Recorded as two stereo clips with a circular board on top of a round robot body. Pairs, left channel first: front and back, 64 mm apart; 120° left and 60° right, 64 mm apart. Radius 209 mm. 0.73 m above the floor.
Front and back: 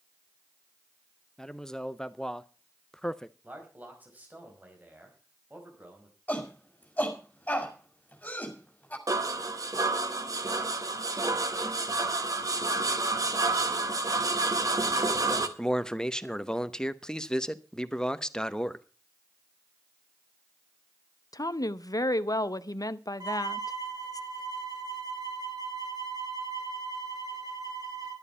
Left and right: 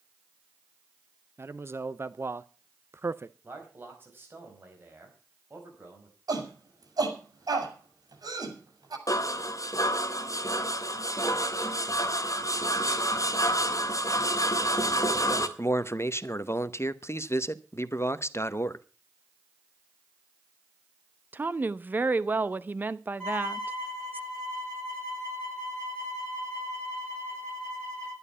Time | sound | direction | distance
1.4 | a man speaking | 80° right | 1.0 m
3.4 | a man speaking | 115° right | 4.5 m
6.3 | a shout | 70° right | 5.5 m
9.1 | dishes clattering | 150° left | 1.5 m
15.6 | a man speaking | 75° left | 1.1 m
21.3 | a woman speaking | straight ahead | 1.0 m
23.2 | a violin | 170° right | 7.5 m